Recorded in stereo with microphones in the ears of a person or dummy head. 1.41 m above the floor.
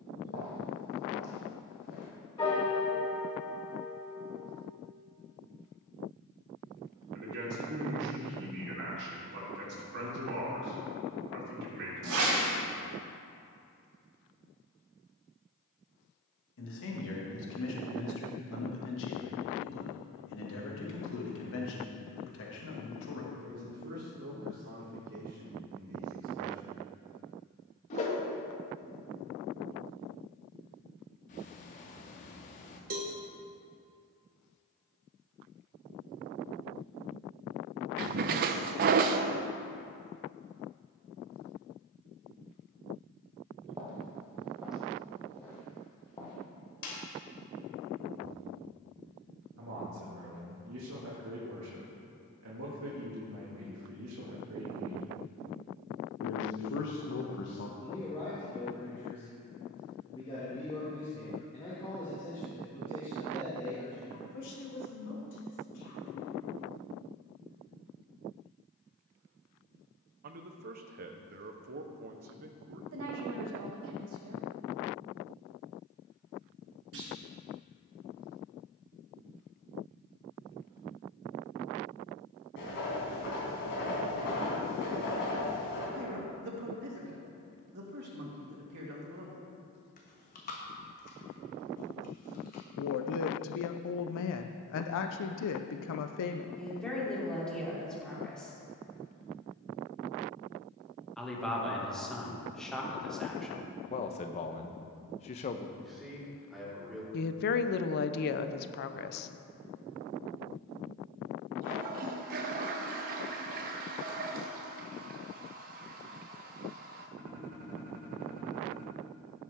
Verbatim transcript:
Against whom should he lead an action but against friends of ours? I think it may continue. In the same year he was commissioned minister plenipotentiary to England and endeavored to conclude a convention for the protection of neutral rights. It was the first film personification in these expressions. Come on, said Merlin, ye shall have great worship, and look that ye do knightly, for ye shall have great need. It was the first snow person. When we arrived here, the preacher resumed, we got a New York newspaper, and I called his attention to the quotation of that day in Virginia. Which there was Milton's cabin. Under the first head, there are four points of inquiry. The night air, the Baltic Hemisphere. There, the Pontifical, the first monkey that appeared on the globe. Ward lived to be an old man and actually did become a famous. We have very little idea of its progress. Ali Baba and his son, shocked at this action. Well, said Balin, she shall... You see, I have a real... We had very little idea of its progress.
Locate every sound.
0.2 s footsteps: 50° left (ahead or behind), 3.5 m; by 2.1 s 65° left (ahead or behind), 5 m
2.4 s a piano: 20° left (ahead or behind), 1.8 m
7.1 s a man speaking: 60° right (ahead or behind), 3.5 m
12.0 s a whoosh: 75° right (ahead or behind), 2 m
16.6 s a man speaking: 70° left (ahead or behind), 2.0 m
23.4 s a man speaking: 70° right (ahead or behind), 4 m
27.9 s a whoosh: 40° left (ahead or behind), 1.7 m
31.3 s ticking: 40° left (ahead or behind), 1.1 m
32.9 s a cowbell: 40° right (ahead or behind), 0.9 m
38.0 s a splash: 45° right (ahead or behind), 0.5 m
43.7 s footsteps: 25° right (ahead or behind), 2.0 m; by 46.3 s 25° left (ahead or behind), 2.5 m
46.8 s a snare drum: 65° left (ahead or behind), 3 m
48.2 s tapping: 15° left (ahead or behind), 1.4 m
49.6 s a man speaking: 85° right, 2 m
56.2 s a man speaking: 65° left (ahead or behind), 1.0 m
57.8 s a man speaking: 25° left (ahead or behind), 2 m
64.1 s a woman speaking: 60° left (ahead or behind), 3 m
70.2 s a man speaking: 50° right (ahead or behind), 0.9 m
72.9 s a woman speaking: 70° right (ahead or behind), 1.7 m
76.9 s a clunk: 65° right (ahead or behind), 2.5 m
82.6 s writing: 60° left (ahead or behind), 3 m
85.9 s a man speaking: 60° right (ahead or behind), 2 m
90.0 s chewing: 35° left (ahead or behind), 1.4 m
92.8 s a woman speaking: 65° left (ahead or behind), 0.5 m
96.6 s a woman speaking: 5° left (ahead or behind), 3 m
101.2 s a man speaking: 5° left (ahead or behind), 1.9 m
103.9 s a man speaking: 30° left (ahead or behind), 0.8 m
105.8 s a man speaking: centre (ahead or behind), 4 m
107.1 s a woman speaking: 55° left (ahead or behind), 0.7 m
111.6 s a toilet flushing: 45° right (ahead or behind), 0.9 m
117.2 s a gunshot: 80° right, 4 m